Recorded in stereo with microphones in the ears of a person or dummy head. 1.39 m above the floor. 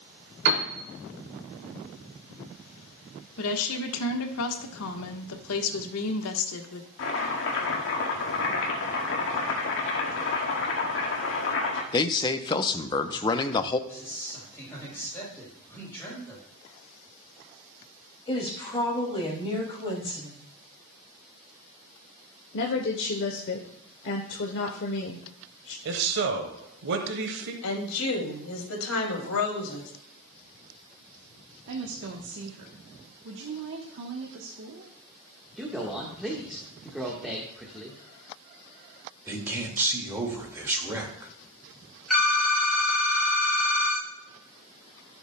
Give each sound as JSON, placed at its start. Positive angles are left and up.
{"t": 0.5, "sound": "a piano", "side_deg": -60, "distance_m": 2.5}
{"t": 3.4, "sound": "a woman speaking", "side_deg": 80, "distance_m": 1.3}
{"t": 7.0, "sound": "chopping", "side_deg": 65, "distance_m": 1.6}
{"t": 11.9, "sound": "a man speaking", "side_deg": 25, "distance_m": 0.7}
{"t": 13.9, "sound": "a man speaking", "side_deg": 10, "distance_m": 6.0}
{"t": 18.3, "sound": "a woman speaking", "side_deg": 30, "distance_m": 2.5}
{"t": 22.5, "sound": "a woman speaking", "side_deg": 55, "distance_m": 0.9}
{"t": 25.9, "sound": "a man speaking", "side_deg": -60, "distance_m": 1.2}
{"t": 27.6, "sound": "a woman speaking", "side_deg": 90, "distance_m": 2.5}
{"t": 31.7, "sound": "a woman speaking", "side_deg": -65, "distance_m": 1.2}
{"t": 35.6, "sound": "a man speaking", "side_deg": 0, "distance_m": 1.4}
{"t": 39.3, "sound": "a man speaking", "side_deg": -15, "distance_m": 2.0}
{"t": 42.1, "sound": "a phone ringing", "side_deg": 0, "distance_m": 5.0}